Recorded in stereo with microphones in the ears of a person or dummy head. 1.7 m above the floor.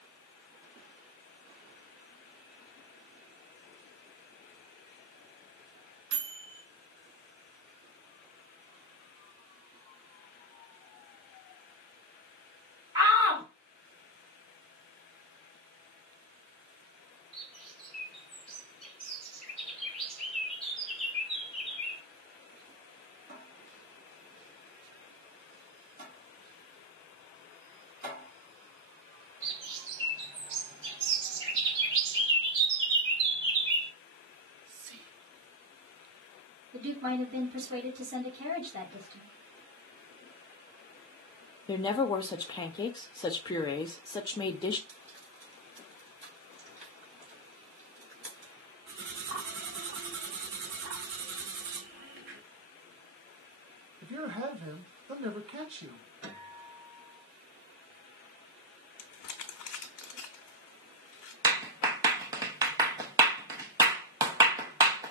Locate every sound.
6.1 s a microwave: 70° right (ahead or behind), 1.1 m
12.9 s a shout: 20° right (ahead or behind), 1.4 m
17.3 s a bird: 5° left (ahead or behind), 1.5 m
23.3 s a cupboard door: 45° right (ahead or behind), 1.8 m
29.4 s a bird: 20° right (ahead or behind), 3.5 m
34.3 s whispering: 60° right (ahead or behind), 1.2 m
36.7 s a woman speaking: 35° right (ahead or behind), 2.5 m
41.7 s a woman speaking: 25° left (ahead or behind), 0.8 m
44.9 s frying: 5° right (ahead or behind), 3 m
48.9 s cutlery clinking: 45° right (ahead or behind), 1.1 m
54.0 s a man speaking: 35° right (ahead or behind), 0.7 m
56.2 s a guitar: 40° right (ahead or behind), 1.8 m
59.0 s crumpling: 65° left (ahead or behind), 0.6 m
61.4 s a clap: 20° right (ahead or behind), 0.6 m